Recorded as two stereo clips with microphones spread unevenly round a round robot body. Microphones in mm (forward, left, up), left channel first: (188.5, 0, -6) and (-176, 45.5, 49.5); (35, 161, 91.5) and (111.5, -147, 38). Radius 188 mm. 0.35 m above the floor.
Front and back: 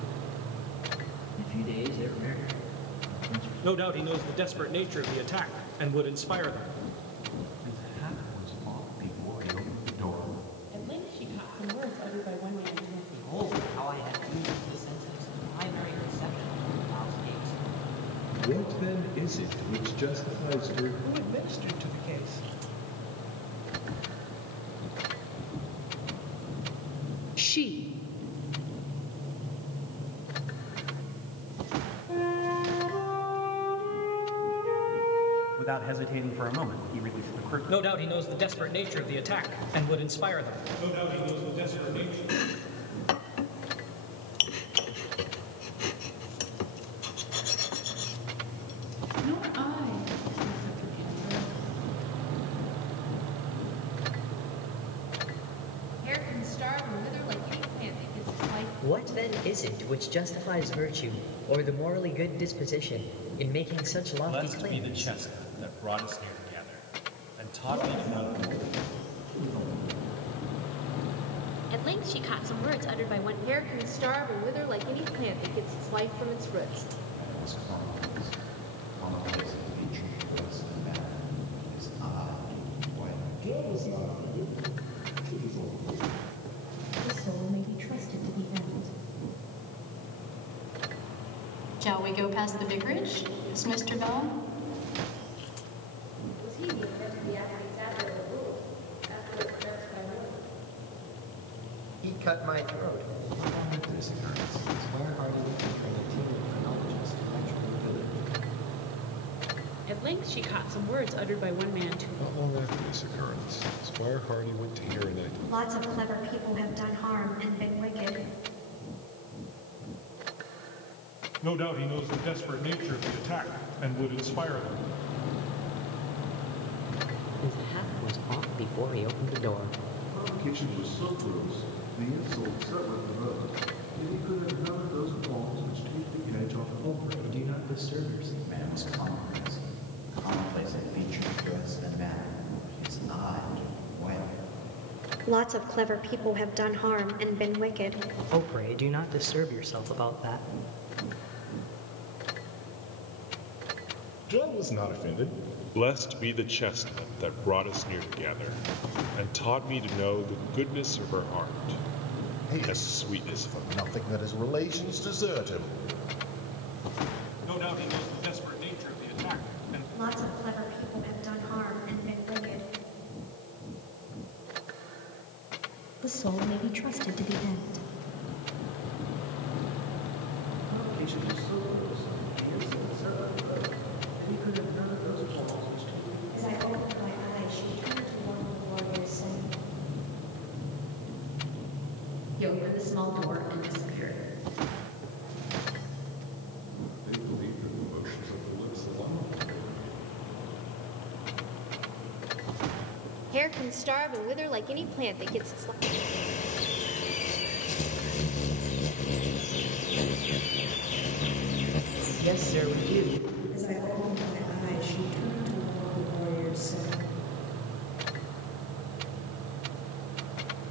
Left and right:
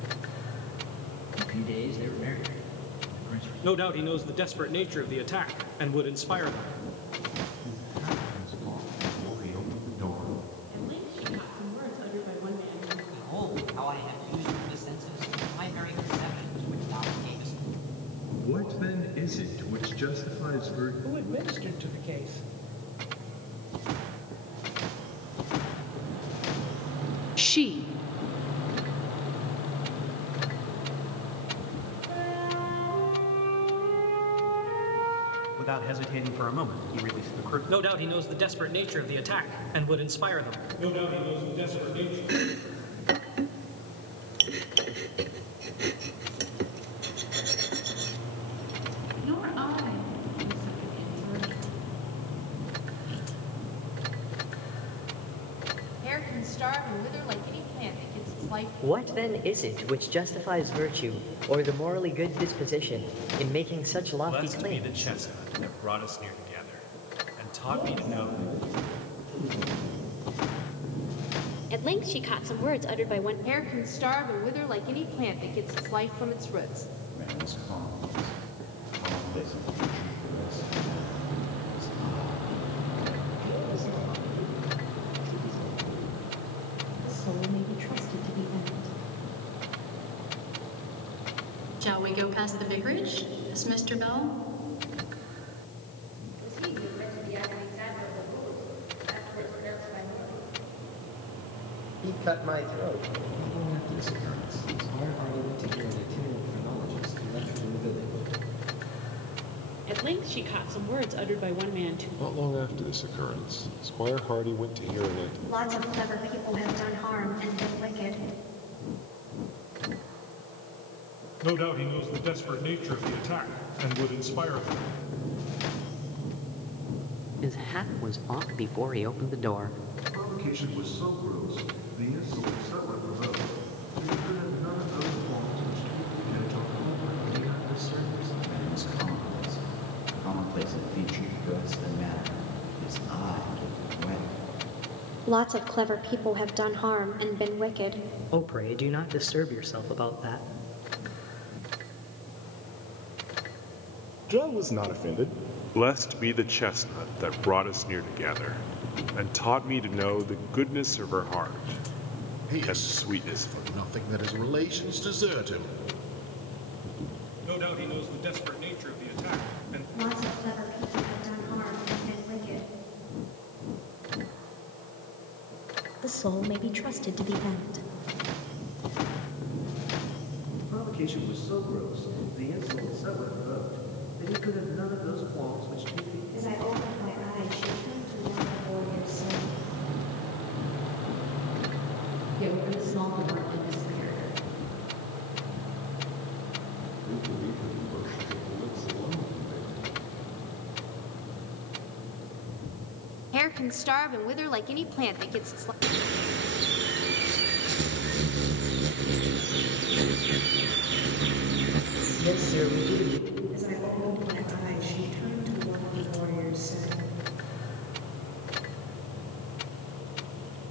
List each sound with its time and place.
1.4 s a man speaking: 80° left, 4 m; by 3.5 s 100° left, 4 m
3.6 s a man speaking: 135° left, 1.0 m
7.6 s a man speaking: 150° right, 3.5 m
10.7 s a woman speaking: 110° right, 2.5 m
13.1 s a man speaking: 85° right, 3.5 m
18.4 s a man speaking: 65° left, 5.5 m
21.0 s a woman speaking: 140° right, 1.7 m
27.4 s a woman speaking: straight ahead, 1.0 m
32.1 s a flute: 100° right, 4.5 m
35.6 s a man speaking: 85° left, 2.5 m
37.7 s a man speaking: 55° right, 1.5 m
40.8 s a man speaking: 145° right, 8.5 m
42.3 s chopping: 30° right, 0.7 m
49.2 s a woman speaking: 125° right, 4.5 m
56.0 s a woman speaking: 105° left, 3.5 m
58.8 s a man speaking: 10° right, 1.7 m
64.3 s a man speaking: 95° left, 2.5 m
67.7 s a man speaking: 140° right, 4 m
71.7 s a woman speaking: 35° left, 1.6 m
73.5 s a woman speaking: 120° left, 1.2 m
77.1 s a man speaking: 155° left, 8 m
83.4 s a man speaking: 105° right, 8.5 m
87.0 s a woman speaking: 110° left, 2.5 m
91.8 s a woman speaking: 35° right, 2.5 m
96.4 s a woman speaking: 105° right, 7.5 m
102.0 s a man speaking: 145° right, 2.5 m
103.4 s a man speaking: 170° left, 4.5 m
109.9 s a woman speaking: 125° right, 1.3 m
112.2 s a man speaking: 25° left, 1.5 m
115.5 s a woman speaking: 135° left, 4 m
121.4 s a man speaking: 75° left, 2.5 m
127.4 s a man speaking: 5° right, 1.4 m
130.1 s a man speaking: 110° right, 5 m
136.8 s a man speaking: 110° right, 6 m
138.4 s a man speaking: 155° left, 9.5 m
145.3 s a woman speaking: 120° right, 1.0 m
148.3 s a man speaking: 145° left, 1.2 m
154.3 s a man speaking: 10° right, 1.4 m
155.8 s a man speaking: 10° left, 0.8 m
162.5 s a man speaking: 80° right, 1.5 m
167.4 s a man speaking: 30° right, 2 m
169.9 s a woman speaking: 170° left, 5.5 m
176.0 s a woman speaking: 50° left, 2.5 m
180.6 s a man speaking: 150° left, 6.5 m
186.3 s a woman speaking: 140° right, 9.5 m
192.4 s a woman speaking: 150° right, 6.5 m
197.1 s a man speaking: 170° right, 5.5 m
203.3 s a woman speaking: 100° left, 1.0 m
205.8 s a bird: 60° right, 0.6 m
212.2 s a woman speaking: 160° left, 1.7 m
213.5 s a woman speaking: 80° right, 7.5 m